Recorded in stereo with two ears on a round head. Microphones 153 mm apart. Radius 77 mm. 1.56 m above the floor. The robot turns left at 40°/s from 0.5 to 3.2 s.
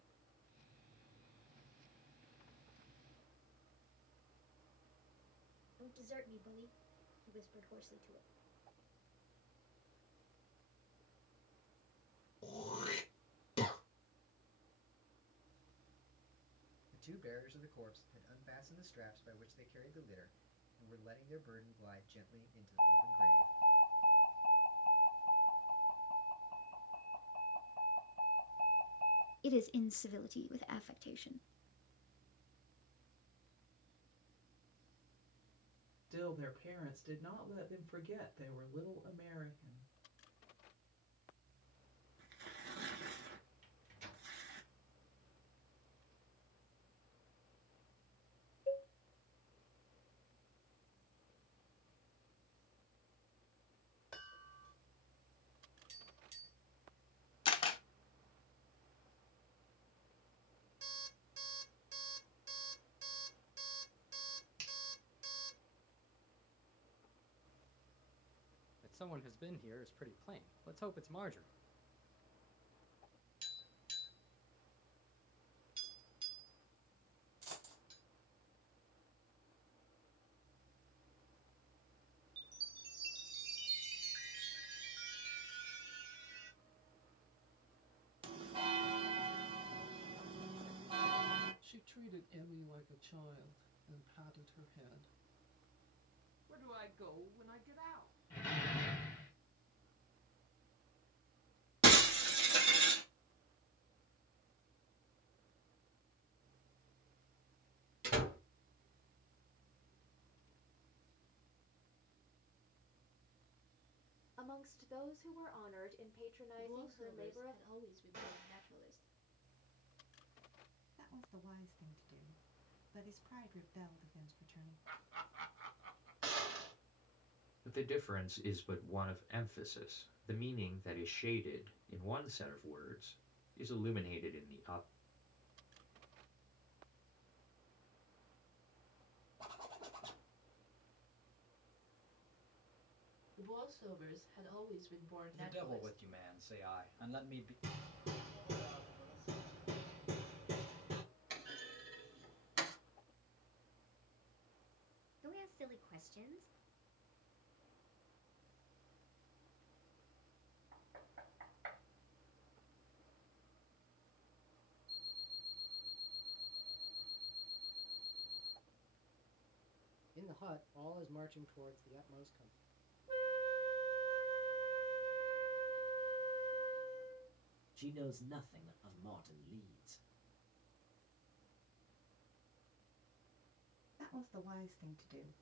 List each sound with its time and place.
5.8 s a woman speaking: 50° right (ahead or behind), 1.4 m
12.4 s throat clearing: 30° left (ahead or behind), 0.9 m
16.9 s a man speaking: 80° right, 1.5 m
22.8 s an alarm: 40° right (ahead or behind), 2.5 m
29.4 s a woman speaking: 70° left (ahead or behind), 0.5 m
36.1 s a woman speaking: 85° right, 1.5 m
42.2 s tearing paper: 60° right (ahead or behind), 0.8 m
43.6 s a microwave: 45° right (ahead or behind), 1.2 m
48.7 s a cowbell: 40° left (ahead or behind), 0.6 m
54.1 s a chime: 5° left (ahead or behind), 1.6 m
55.9 s tapping: 40° right (ahead or behind), 1.7 m
57.5 s a camera shutter: 30° left (ahead or behind), 0.5 m
60.8 s an alarm clock: 45° right (ahead or behind), 2.0 m
64.6 s a finger snap: 70° right (ahead or behind), 1.2 m
68.8 s a man speaking: centre (ahead or behind), 0.5 m
73.4 s tapping: 30° right (ahead or behind), 1.3 m
77.4 s a dropped coin: 60° right (ahead or behind), 2.5 m
82.4 s a chime: 70° right (ahead or behind), 1.3 m
88.2 s a bell: 30° right (ahead or behind), 0.8 m
91.6 s a woman speaking: 30° right (ahead or behind), 1.3 m
96.5 s a woman speaking: 70° right (ahead or behind), 0.9 m
98.3 s a door slam: 15° left (ahead or behind), 1.4 m
101.8 s breaking glass: 35° right (ahead or behind), 3 m
108.0 s a door slam: 55° right (ahead or behind), 1.9 m
114.4 s a woman speaking: centre (ahead or behind), 1.1 m
116.6 s a woman speaking: 45° right (ahead or behind), 2.5 m
118.1 s a gunshot: 45° right (ahead or behind), 1.8 m
121.0 s a woman speaking: 35° right (ahead or behind), 1.6 m
124.9 s laughter: 80° right, 0.9 m
126.2 s a gunshot: 80° right, 2.5 m
127.7 s a man speaking: 15° left (ahead or behind), 0.9 m
139.4 s a zipper: 25° right (ahead or behind), 1.0 m
143.4 s a woman speaking: 75° right (ahead or behind), 2.5 m
145.3 s a man speaking: 50° right (ahead or behind), 2 m
147.6 s hammering: 35° right (ahead or behind), 1.5 m
151.3 s a clunk: 65° right (ahead or behind), 2 m
155.2 s a woman speaking: 55° right (ahead or behind), 1.0 m
160.7 s knocking: 75° right (ahead or behind), 2.5 m
164.9 s an alarm clock: 65° right (ahead or behind), 2 m
170.2 s a man speaking: 30° right (ahead or behind), 1.0 m
173.1 s a flute: 35° right (ahead or behind), 1.3 m
177.8 s a man speaking: 80° right, 2 m
184.0 s a woman speaking: 50° right (ahead or behind), 2 m